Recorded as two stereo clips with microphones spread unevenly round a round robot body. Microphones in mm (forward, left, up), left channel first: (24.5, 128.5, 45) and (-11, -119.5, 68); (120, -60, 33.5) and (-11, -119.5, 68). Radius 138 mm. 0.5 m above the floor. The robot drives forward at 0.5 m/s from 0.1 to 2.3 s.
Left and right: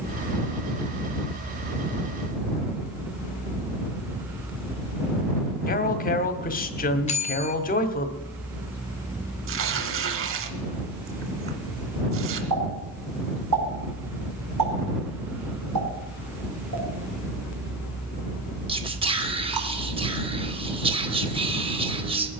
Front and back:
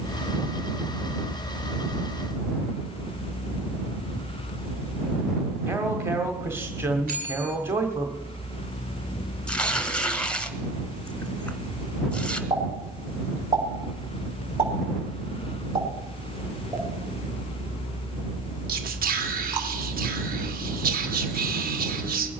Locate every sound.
5.7 s a man speaking: 120° left, 1.7 m
7.1 s a bell: 150° left, 1.7 m
9.5 s tearing paper: 55° right, 1.6 m
12.5 s a pop: 90° right, 5.5 m
18.7 s whispering: 165° right, 1.9 m